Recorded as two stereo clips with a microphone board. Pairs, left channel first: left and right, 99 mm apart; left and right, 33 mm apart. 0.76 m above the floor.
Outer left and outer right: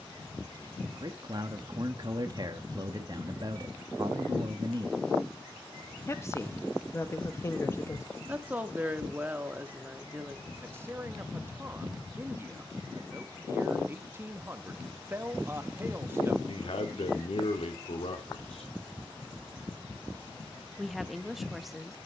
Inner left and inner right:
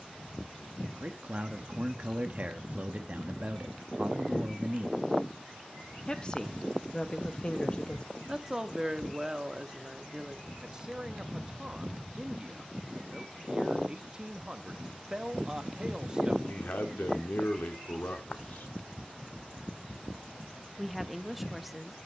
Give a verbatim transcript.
A great cloud of corn-colored hair floated down about it, falling below the knee. Pepsi, rubbing her fingers again. That's all very well as an idyllic. Staring at Pathan, India, about the year eighteen hundred, fell a hailstone. We have been nearly corrupted. We have English horses,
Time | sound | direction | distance
0.8 | a man speaking | 45° right (ahead or behind) | 1.2 m
6.1 | a woman speaking | 25° left (ahead or behind) | 1.2 m
8.3 | a woman speaking | 15° right (ahead or behind) | 1.3 m
10.6 | a man speaking | 25° right (ahead or behind) | 0.9 m
16.5 | a man speaking | 75° left (ahead or behind) | 1.5 m
20.8 | a woman speaking | centre (ahead or behind) | 0.7 m